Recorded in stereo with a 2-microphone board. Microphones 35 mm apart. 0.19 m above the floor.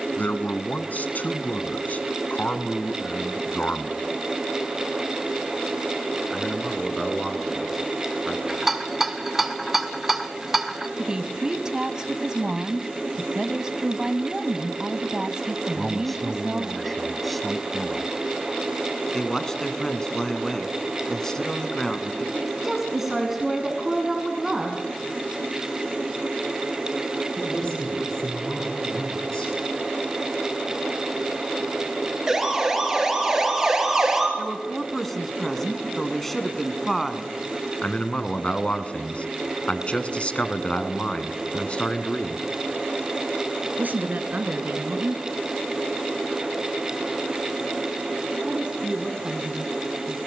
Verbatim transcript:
There were once two brothers, Karmu and Dharmu. I don't know about a lot of things. He gave three taps with his wand. The feathers flew by millions out of the baskets and raised themselves. They watched their friends fly away and stood on the ground with them. Just the sort of story that Corydon would love. There were four persons present, though there should have been five. I'm in a muddle about a lot of things. I've just discovered that I have a mind, and I'm starting to read. Listen to that thunder again, won't you?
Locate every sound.
0.2 s a man speaking: 50° left (ahead or behind), 1.4 m
6.3 s a man speaking: 5° right (ahead or behind), 3 m
8.5 s a rattle: 10° right (ahead or behind), 1.4 m
11.0 s a woman speaking: 20° right (ahead or behind), 1.1 m
15.8 s a man speaking: 5° left (ahead or behind), 1.2 m
19.1 s a man speaking: 15° left (ahead or behind), 2 m
22.3 s a woman speaking: 10° right (ahead or behind), 2.5 m
27.4 s a woman speaking: 20° left (ahead or behind), 7 m
32.3 s a siren: 20° right (ahead or behind), 4 m
34.4 s a woman speaking: 5° left (ahead or behind), 2 m
37.8 s a man speaking: 35° left (ahead or behind), 1.6 m
43.8 s a woman speaking: 55° right (ahead or behind), 2.0 m
48.4 s a woman speaking: 30° right (ahead or behind), 1.9 m